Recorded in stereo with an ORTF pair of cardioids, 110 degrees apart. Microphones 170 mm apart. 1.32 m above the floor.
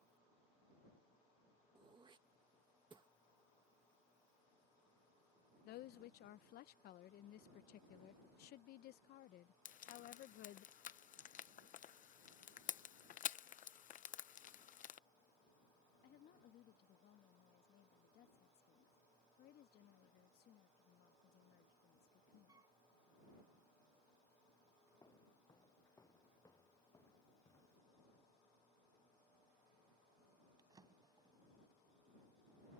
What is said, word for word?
Those which are flesh-colored in this particular should be discarded, however good. I have not alluded to the well-known noise made by the death sphinx, for it is generally heard soon after the moth has emerged from its cocoon.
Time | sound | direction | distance
1.8 | throat clearing | 30° right | ?
5.7 | a woman speaking | 65° left | ?
9.7 | frying | 50° left | ?
16.0 | a woman speaking | 70° left | ?
22.5 | a flute | 20° right | ?
25.0 | footsteps | 20° left | ?
30.6 | a drawer | 25° right | ?